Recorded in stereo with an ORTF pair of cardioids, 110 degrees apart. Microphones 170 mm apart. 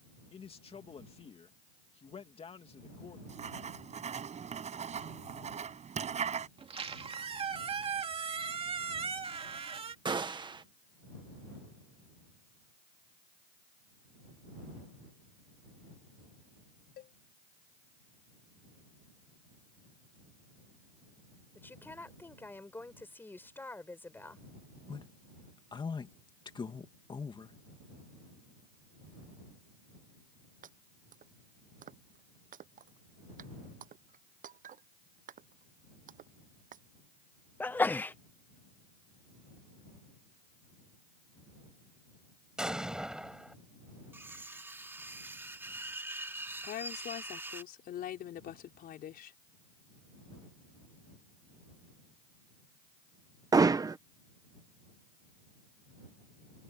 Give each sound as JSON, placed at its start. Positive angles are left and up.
{"t": 0.3, "sound": "a man speaking", "azimuth_deg": 35}
{"t": 3.3, "sound": "writing", "azimuth_deg": -40}
{"t": 6.6, "sound": "a squeak", "azimuth_deg": -35}
{"t": 10.1, "sound": "a gunshot", "azimuth_deg": -25}
{"t": 17.0, "sound": "a cowbell", "azimuth_deg": 65}
{"t": 21.6, "sound": "a woman speaking", "azimuth_deg": 10}
{"t": 24.9, "sound": "a man speaking", "azimuth_deg": 25}
{"t": 30.6, "sound": "chopping", "azimuth_deg": -50}
{"t": 37.6, "sound": "a sneeze", "azimuth_deg": 10}
{"t": 42.6, "sound": "an explosion", "azimuth_deg": -5}
{"t": 44.1, "sound": "cutlery clinking", "azimuth_deg": -15}
{"t": 46.6, "sound": "a woman speaking", "azimuth_deg": 60}
{"t": 53.5, "sound": "hammering", "azimuth_deg": -20}